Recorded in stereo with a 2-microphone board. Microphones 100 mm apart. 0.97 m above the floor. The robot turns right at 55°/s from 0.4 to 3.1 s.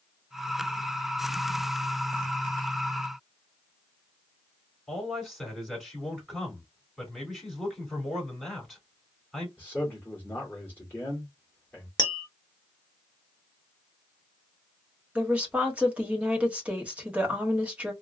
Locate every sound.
4.9 s a man speaking: 10° left (ahead or behind), 3 m
9.6 s a man speaking: 20° left (ahead or behind), 2 m
12.0 s tapping: 40° left (ahead or behind), 1.0 m
15.2 s a woman speaking: 15° right (ahead or behind), 1.5 m